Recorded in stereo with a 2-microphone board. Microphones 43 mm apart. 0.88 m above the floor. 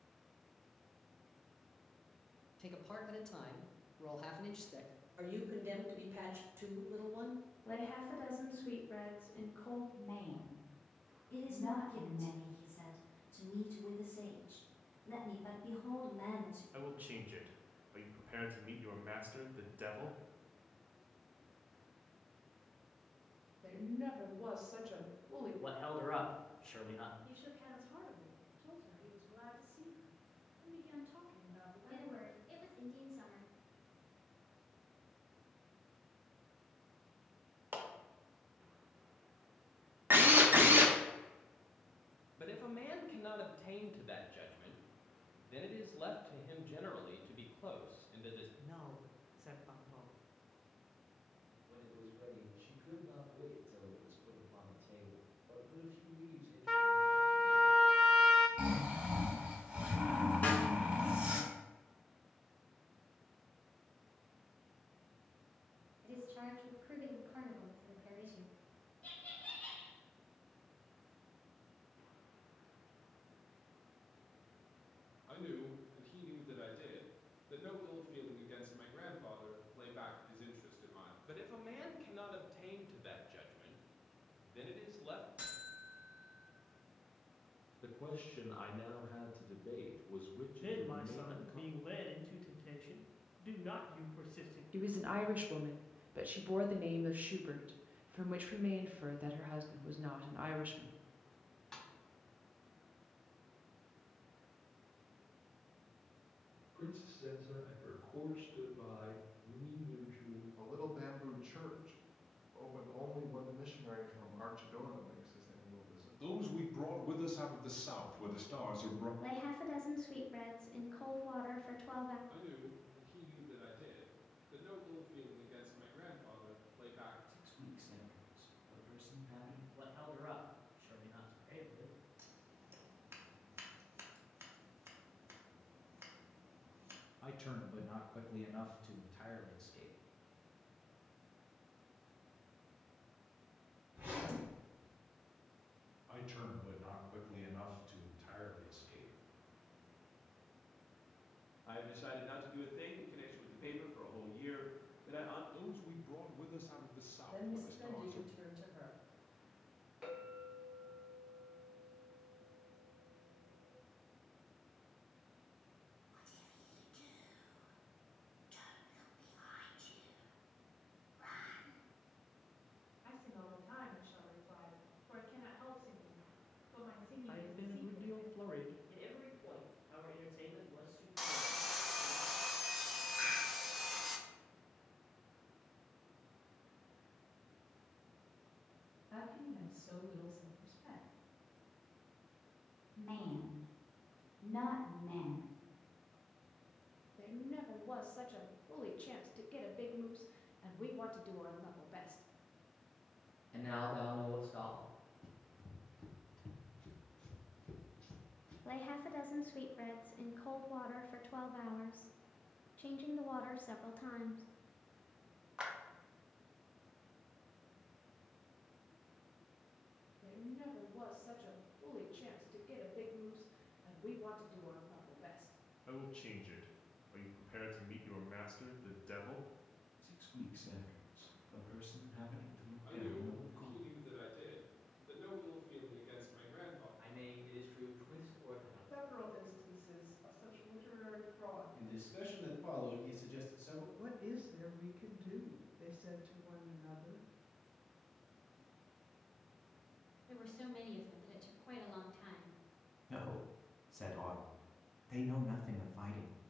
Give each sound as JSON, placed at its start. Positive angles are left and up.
{"t": 2.6, "sound": "a man speaking", "side_deg": 15, "distance_m": 0.6}
{"t": 5.2, "sound": "a woman speaking", "side_deg": -70, "distance_m": 1.2}
{"t": 7.7, "sound": "a woman speaking", "side_deg": 45, "distance_m": 1.3}
{"t": 10.0, "sound": "a woman speaking", "side_deg": 60, "distance_m": 1.0}
{"t": 11.3, "sound": "a woman speaking", "side_deg": 65, "distance_m": 1.9}
{"t": 16.7, "sound": "a man speaking", "side_deg": -40, "distance_m": 0.7}
{"t": 23.6, "sound": "a woman speaking", "side_deg": -10, "distance_m": 1.2}
{"t": 25.6, "sound": "a man speaking", "side_deg": 20, "distance_m": 0.9}
{"t": 27.2, "sound": "a woman speaking", "side_deg": -45, "distance_m": 1.9}
{"t": 31.9, "sound": "a woman speaking", "side_deg": 0, "distance_m": 1.4}
{"t": 37.7, "sound": "a clap", "side_deg": -55, "distance_m": 0.6}
{"t": 40.1, "sound": "a drill", "side_deg": -55, "distance_m": 0.5}
{"t": 42.4, "sound": "a man speaking", "side_deg": 45, "distance_m": 0.7}
{"t": 48.6, "sound": "a man speaking", "side_deg": -15, "distance_m": 0.7}
{"t": 51.7, "sound": "a man speaking", "side_deg": -60, "distance_m": 1.6}
{"t": 56.7, "sound": "a trumpet", "side_deg": -5, "distance_m": 0.6}
{"t": 58.6, "sound": "snoring", "side_deg": -30, "distance_m": 0.8}
{"t": 60.4, "sound": "a snare drum", "side_deg": 40, "distance_m": 0.9}
{"t": 66.0, "sound": "a woman speaking", "side_deg": -50, "distance_m": 1.1}
{"t": 69.0, "sound": "laughter", "side_deg": 35, "distance_m": 1.0}
{"t": 75.3, "sound": "a man speaking", "side_deg": 30, "distance_m": 0.9}
{"t": 81.3, "sound": "a man speaking", "side_deg": 0, "distance_m": 0.8}
{"t": 85.4, "sound": "a buzzer", "side_deg": -35, "distance_m": 1.3}
{"t": 87.8, "sound": "a man speaking", "side_deg": 35, "distance_m": 0.8}
{"t": 90.6, "sound": "a man speaking", "side_deg": 20, "distance_m": 0.6}
{"t": 94.7, "sound": "a woman speaking", "side_deg": -40, "distance_m": 0.5}
{"t": 101.7, "sound": "a snare drum", "side_deg": 10, "distance_m": 0.6}
{"t": 106.8, "sound": "a man speaking", "side_deg": 55, "distance_m": 2.0}
{"t": 110.6, "sound": "a man speaking", "side_deg": -15, "distance_m": 1.0}
{"t": 116.2, "sound": "a man speaking", "side_deg": 15, "distance_m": 0.9}
{"t": 119.2, "sound": "a woman speaking", "side_deg": 15, "distance_m": 0.8}
{"t": 122.3, "sound": "a man speaking", "side_deg": -30, "distance_m": 0.8}
{"t": 127.3, "sound": "a man speaking", "side_deg": -45, "distance_m": 1.8}
{"t": 129.8, "sound": "a man speaking", "side_deg": -65, "distance_m": 1.8}
{"t": 132.2, "sound": "scissors", "side_deg": -75, "distance_m": 0.7}
{"t": 137.2, "sound": "a man speaking", "side_deg": 10, "distance_m": 0.5}
{"t": 143.9, "sound": "a zipper", "side_deg": -50, "distance_m": 1.9}
{"t": 146.1, "sound": "a man speaking", "side_deg": -15, "distance_m": 1.5}
{"t": 151.7, "sound": "a man speaking", "side_deg": 70, "distance_m": 1.0}
{"t": 155.5, "sound": "a man speaking", "side_deg": 55, "distance_m": 0.6}
{"t": 157.3, "sound": "a woman speaking", "side_deg": -15, "distance_m": 1.7}
{"t": 160.0, "sound": "a clink", "side_deg": -15, "distance_m": 1.8}
{"t": 166.1, "sound": "whispering", "side_deg": 25, "distance_m": 1.3}
{"t": 173.0, "sound": "a woman speaking", "side_deg": 60, "distance_m": 1.6}
{"t": 177.3, "sound": "a man speaking", "side_deg": 55, "distance_m": 0.6}
{"t": 178.9, "sound": "a man speaking", "side_deg": 65, "distance_m": 1.2}
{"t": 181.2, "sound": "sawing", "side_deg": 0, "distance_m": 0.5}
{"t": 183.2, "sound": "a rattle", "side_deg": 90, "distance_m": 1.1}
{"t": 189.1, "sound": "a woman speaking", "side_deg": 20, "distance_m": 2.0}
{"t": 193.0, "sound": "a woman speaking", "side_deg": 45, "distance_m": 1.1}
{"t": 197.2, "sound": "a woman speaking", "side_deg": 30, "distance_m": 0.7}
{"t": 203.5, "sound": "a man speaking", "side_deg": 25, "distance_m": 0.8}
{"t": 205.2, "sound": "running footsteps", "side_deg": -5, "distance_m": 0.8}
{"t": 208.7, "sound": "a woman speaking", "side_deg": 40, "distance_m": 0.5}
{"t": 215.6, "sound": "a clap", "side_deg": -20, "distance_m": 0.7}
{"t": 220.2, "sound": "a woman speaking", "side_deg": 35, "distance_m": 0.9}
{"t": 225.9, "sound": "a man speaking", "side_deg": 25, "distance_m": 0.5}
{"t": 230.0, "sound": "a man speaking", "side_deg": 45, "distance_m": 1.3}
{"t": 232.8, "sound": "a man speaking", "side_deg": 50, "distance_m": 1.8}
{"t": 237.0, "sound": "a man speaking", "side_deg": -45, "distance_m": 1.1}
{"t": 238.9, "sound": "a woman speaking", "side_deg": 45, "distance_m": 1.5}
{"t": 241.7, "sound": "a man speaking", "side_deg": 65, "distance_m": 1.9}
{"t": 244.0, "sound": "a woman speaking", "side_deg": -30, "distance_m": 0.8}
{"t": 250.3, "sound": "a woman speaking", "side_deg": 20, "distance_m": 1.1}
{"t": 253.1, "sound": "a man speaking", "side_deg": 5, "distance_m": 1.1}